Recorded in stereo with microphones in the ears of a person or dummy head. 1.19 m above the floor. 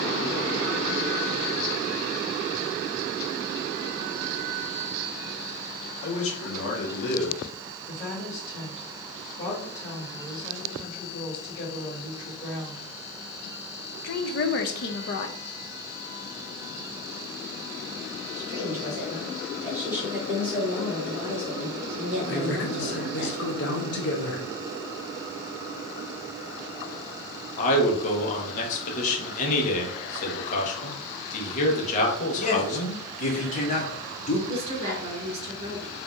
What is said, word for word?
I wish Bernard had lived. The van is tent brought the townboys and the country girls together on neutral ground. Strange rumors came abroad. Strange was it, that she should have been so long with the wise woman, and yet... I reckon to say let's go down together. I would go on an expedition any day, said Lukashka. Do you hear the jackals howling? Yes, give it to that. Do Mister Rattler and Mister Bird,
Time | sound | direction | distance
6.0 | a man speaking | 75° left (ahead or behind) | 1.5 m
7.8 | a woman speaking | 25° left (ahead or behind) | 1.7 m
14.0 | a woman speaking | 55° left (ahead or behind) | 0.5 m
18.4 | a woman speaking | 5° right (ahead or behind) | 2.0 m
22.3 | a woman speaking | 55° left (ahead or behind) | 0.7 m
27.6 | a man speaking | 50° left (ahead or behind) | 1.0 m
32.4 | a man speaking | 35° left (ahead or behind) | 0.9 m
34.5 | a woman speaking | 45° right (ahead or behind) | 1.7 m